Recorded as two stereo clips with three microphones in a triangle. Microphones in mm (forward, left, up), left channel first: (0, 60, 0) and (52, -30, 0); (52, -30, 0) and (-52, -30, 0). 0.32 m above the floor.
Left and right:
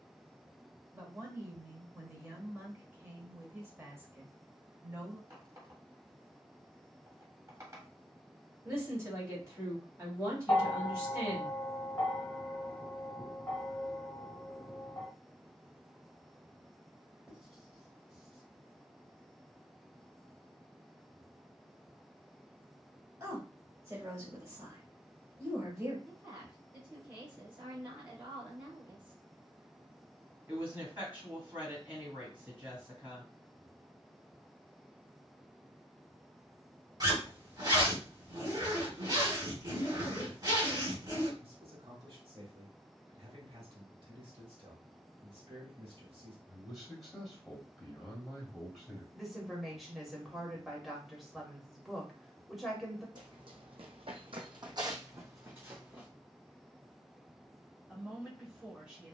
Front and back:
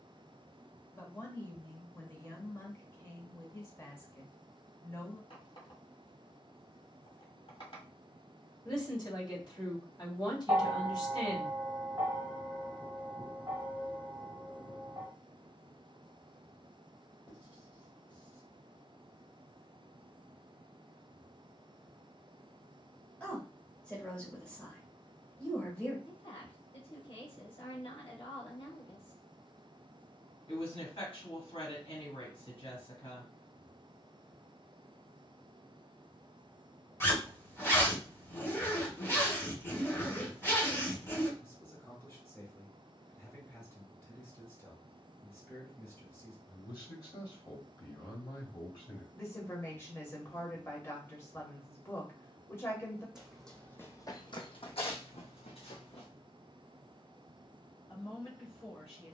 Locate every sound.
0.9 s a woman speaking: 15° right, 0.9 m
5.3 s a running tap: 10° right, 1.1 m
8.7 s a woman speaking: 5° right, 1.9 m
10.5 s a bell: 170° left, 1.3 m
17.3 s writing: 20° left, 2.0 m
23.2 s a woman speaking: 65° right, 1.4 m
26.1 s a woman speaking: 10° left, 1.6 m
30.5 s a woman speaking: 10° left, 2 m
37.0 s a zipper: 50° right, 1.8 m
41.4 s a man speaking: 60° right, 1.1 m
46.5 s a man speaking: 35° left, 1.9 m
49.1 s a woman speaking: 25° left, 0.9 m
53.1 s running footsteps: 95° right, 0.9 m; by 56.1 s 15° left, 1.5 m
57.9 s a woman speaking: 10° left, 1.7 m